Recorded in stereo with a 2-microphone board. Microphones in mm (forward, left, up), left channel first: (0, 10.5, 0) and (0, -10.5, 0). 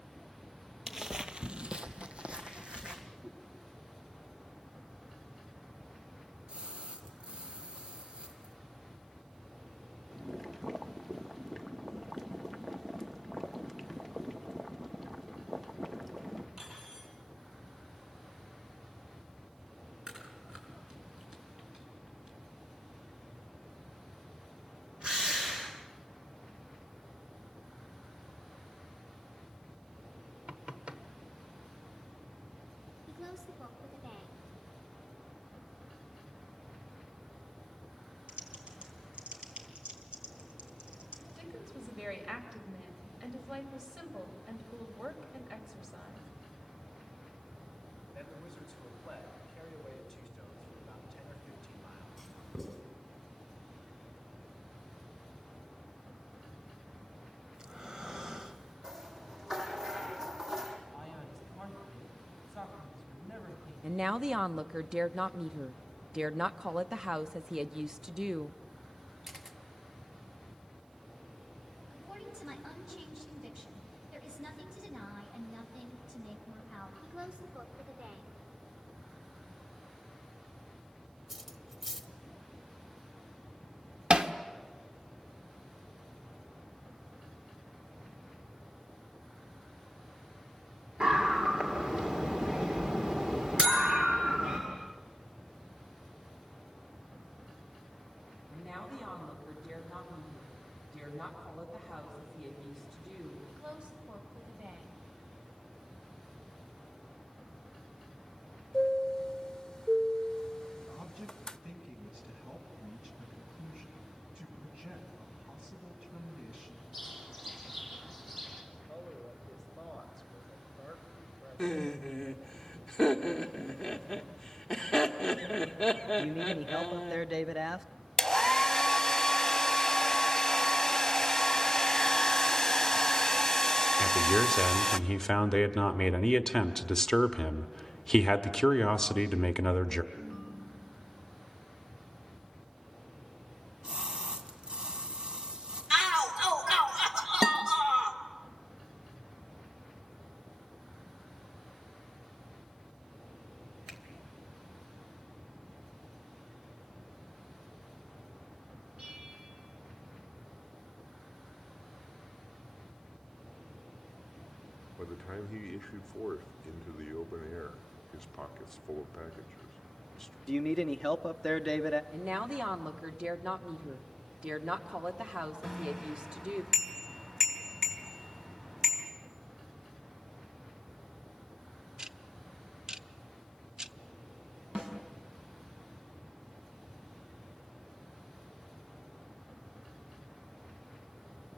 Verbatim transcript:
Close the book with a bang. Dickens was a very active man, and his life was simple and full of work and exercise. Then the wizards who were fled carried away at two stones for about ten or fifteen miles. And now the onlooker dared not meet her, dared not call at the house as he had used to do. According to my unchanged conviction, there is nothing to deny and nothing to make more powerful. He closed the book with a bang. Dared not call at the house as he had used to do. Close the book with a bang. The object of thinking is to help reach a conclusion, to project a possible termination. The color of his thoughts was a dark depression. Do you need any help up there? David asked. At the year's end, when he found they had not made any attempt to disturb him, he had the curiosity to make another journey. By the time he issued forth into the open air, his pockets full of packages. Do you need any help up there, David? And now the onlooker dared not meet her, dared not call at the house as he had used to do.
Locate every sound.
0.9 s footsteps: 15° right (ahead or behind), 1.1 m; by 3.0 s 65° right (ahead or behind), 3 m
3.2 s a whoosh: 50° right (ahead or behind), 6.5 m
6.5 s a splash: 65° right (ahead or behind), 2.5 m
10.1 s boiling: 5° right (ahead or behind), 0.7 m
16.6 s cutlery clinking: 35° right (ahead or behind), 9.5 m
20.1 s chewing: 35° right (ahead or behind), 4.5 m
25.0 s a drill: 50° right (ahead or behind), 9.5 m
30.5 s knocking: 80° right, 1.2 m
33.1 s a woman speaking: 10° right (ahead or behind), 2.0 m
38.3 s typing on a keyboard: 80° right, 3.5 m
41.4 s a woman speaking: 25° right (ahead or behind), 4 m
48.1 s a man speaking: 5° right (ahead or behind), 3 m
52.2 s writing: 10° right (ahead or behind), 6.5 m
57.5 s breathing: 35° right (ahead or behind), 1.0 m
58.8 s a rattle: 30° right (ahead or behind), 7.5 m
60.9 s a man speaking: 5° left (ahead or behind), 4 m
63.8 s a woman speaking: 30° right (ahead or behind), 0.5 m
69.2 s a camera shutter: 5° right (ahead or behind), 1.2 m
71.9 s a woman speaking: 35° right (ahead or behind), 4.5 m
77.0 s a woman speaking: 65° right (ahead or behind), 2 m
81.3 s cutlery clinking: 15° right (ahead or behind), 1.6 m
84.1 s hammering: 55° right (ahead or behind), 1.3 m
91.0 s a scream: 45° right (ahead or behind), 2.5 m
93.6 s a buzzer: 65° right (ahead or behind), 4.5 m
98.5 s a woman speaking: 15° right (ahead or behind), 5 m
103.5 s a woman speaking: 60° right (ahead or behind), 4.5 m
108.7 s a chime: 30° left (ahead or behind), 0.7 m
110.8 s a man speaking: 45° right (ahead or behind), 3.5 m
116.9 s a bird: 20° right (ahead or behind), 7.5 m
118.7 s a woman speaking: 15° left (ahead or behind), 1.8 m
121.6 s laughter: 15° left (ahead or behind), 1.3 m
126.2 s a man speaking: 20° right (ahead or behind), 0.6 m
128.2 s a hair dryer: 25° left (ahead or behind), 0.6 m
134.0 s a man speaking: 25° left (ahead or behind), 1.1 m
140.1 s a ringtone: 10° right (ahead or behind), 3.5 m
143.8 s a splash: 60° right (ahead or behind), 1.5 m
145.9 s a shout: 40° right (ahead or behind), 2.5 m
147.4 s a guitar: 10° right (ahead or behind), 1.1 m
153.9 s a finger snap: 25° right (ahead or behind), 3 m
159.0 s a bell: 50° right (ahead or behind), 7 m
165.0 s a man speaking: 20° left (ahead or behind), 1.2 m
170.5 s a man speaking: 20° left (ahead or behind), 0.8 m
172.1 s a woman speaking: 50° right (ahead or behind), 1.6 m
175.6 s a bicycle bell: 20° right (ahead or behind), 3.5 m
182.0 s ticking: 35° right (ahead or behind), 0.6 m
184.8 s a snare drum: 60° right (ahead or behind), 5.5 m